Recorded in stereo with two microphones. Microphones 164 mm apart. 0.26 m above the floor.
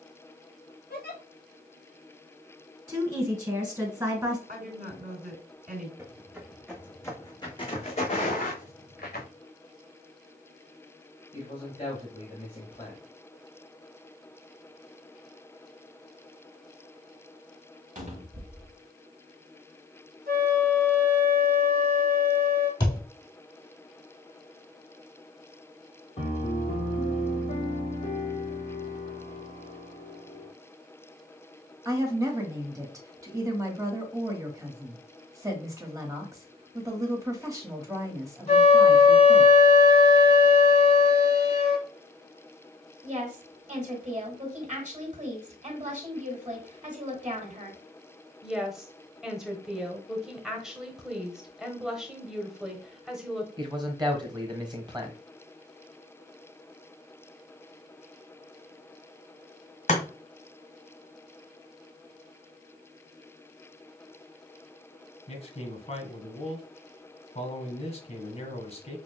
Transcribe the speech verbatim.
Two easy chairs stood side by side. I did not know that any... It was undoubtedly the missing plant. I have never named it to either my brother or your cousin, said Mister Lennox, with a little professional dryness of implied reproach. Yes, answered Theo, looking actually pleased and blushing beautifully as he looked down at her. Yes, answered Theo, looking actually pleased and blushing beautifully as he looked... It was undoubtedly the missing plant. Next came a fight with a wolf. Following this came a narrow escape.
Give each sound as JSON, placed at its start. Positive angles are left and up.
{"t": 0.9, "sound": "a giggle", "side_deg": 70, "distance_m": 1.4}
{"t": 2.9, "sound": "a woman speaking", "side_deg": -20, "distance_m": 1.4}
{"t": 4.5, "sound": "a woman speaking", "side_deg": -50, "distance_m": 2.5}
{"t": 6.0, "sound": "footsteps", "side_deg": -15, "distance_m": 1.1}
{"t": 11.3, "sound": "a man speaking", "side_deg": 35, "distance_m": 1.7}
{"t": 17.9, "sound": "a cupboard door", "side_deg": -45, "distance_m": 1.6}
{"t": 20.3, "sound": "a flute", "side_deg": -65, "distance_m": 1.4}
{"t": 22.8, "sound": "a thud", "side_deg": 25, "distance_m": 2.0}
{"t": 26.2, "sound": "a piano", "side_deg": 40, "distance_m": 1.3}
{"t": 31.9, "sound": "a woman speaking", "side_deg": -20, "distance_m": 1.2}
{"t": 38.5, "sound": "a flute", "side_deg": 40, "distance_m": 1.6}
{"t": 43.0, "sound": "a woman speaking", "side_deg": -45, "distance_m": 2.0}
{"t": 48.4, "sound": "a woman speaking", "side_deg": -5, "distance_m": 1.0}
{"t": 53.6, "sound": "a man speaking", "side_deg": -25, "distance_m": 1.2}
{"t": 59.9, "sound": "chopping", "side_deg": 45, "distance_m": 1.6}
{"t": 65.3, "sound": "a man speaking", "side_deg": 40, "distance_m": 1.1}